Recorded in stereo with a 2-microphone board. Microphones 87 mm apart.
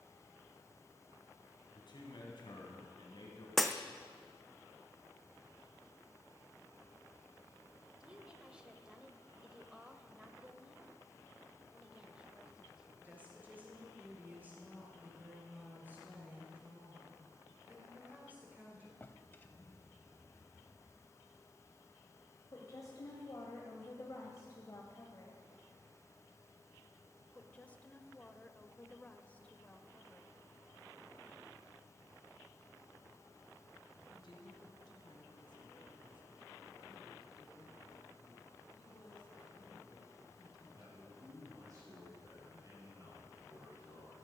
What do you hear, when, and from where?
1.8 s a man speaking: 60° left (ahead or behind), 2.5 m
3.6 s breaking glass: 5° left (ahead or behind), 0.8 m
8.0 s a woman speaking: 10° right (ahead or behind), 1.0 m
13.0 s a woman speaking: 20° right (ahead or behind), 4.5 m
19.0 s a drawer: 25° left (ahead or behind), 0.7 m
22.5 s a woman speaking: 40° left (ahead or behind), 1.5 m
27.4 s a woman speaking: 15° left (ahead or behind), 0.9 m
34.1 s a woman speaking: 60° left (ahead or behind), 2.5 m
40.8 s a man speaking: 40° right (ahead or behind), 6.5 m